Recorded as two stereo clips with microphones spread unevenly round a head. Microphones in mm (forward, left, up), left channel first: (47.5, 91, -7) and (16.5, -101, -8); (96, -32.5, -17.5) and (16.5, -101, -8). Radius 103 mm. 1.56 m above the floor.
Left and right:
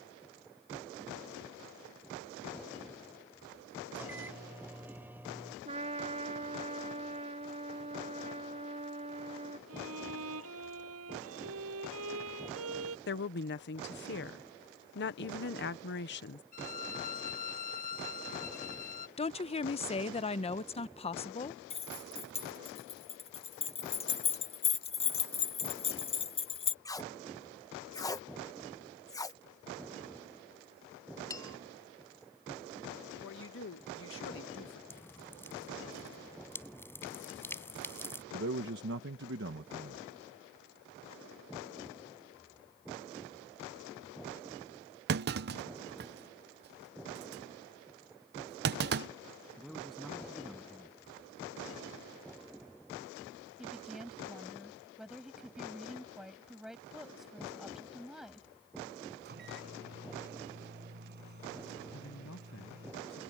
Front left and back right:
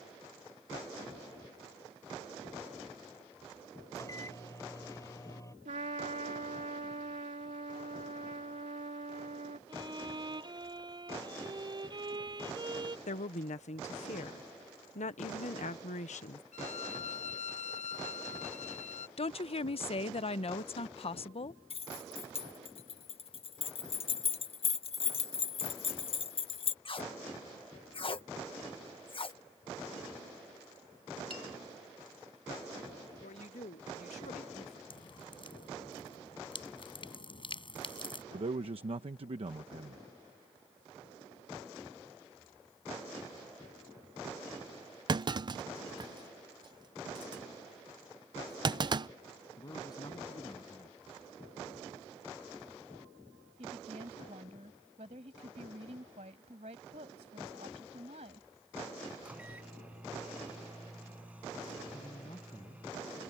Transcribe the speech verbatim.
There will be nothing to fear, not even an admiration. Don't you hear me say that I know it's not possible? What you do, you surely do. There was just nothing to be done with him. He could be reading quite the right books for his object in life.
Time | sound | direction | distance
4.0 | a microwave | 20° right | ?
5.7 | a trumpet | 160° right | ?
9.7 | a violin | 95° right | ?
13.1 | a woman speaking | 50° left | ?
16.5 | a violin | 30° left | ?
19.2 | a woman speaking | 25° left | ?
21.7 | keys jangling | 25° left | ?
26.9 | tape being pulled | 10° left | ?
31.3 | a bell | 155° left | ?
33.2 | a man speaking | 65° left | ?
34.9 | dripping | straight ahead | ?
38.3 | a man speaking | 125° right | ?
45.1 | a clunk | 115° right | ?
49.6 | a man speaking | 10° right | ?
53.6 | a woman speaking | 175° left | ?
59.2 | a microwave | 65° right | ?
61.9 | a man speaking | 105° left | ?